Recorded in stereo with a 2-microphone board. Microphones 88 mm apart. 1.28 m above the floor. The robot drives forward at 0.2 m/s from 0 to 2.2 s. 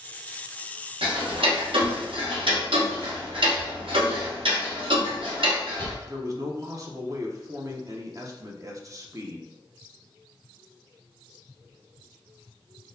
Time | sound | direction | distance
1.0 | ticking | 90° right | 1.0 m
6.0 | a man speaking | 40° right (ahead or behind) | 0.7 m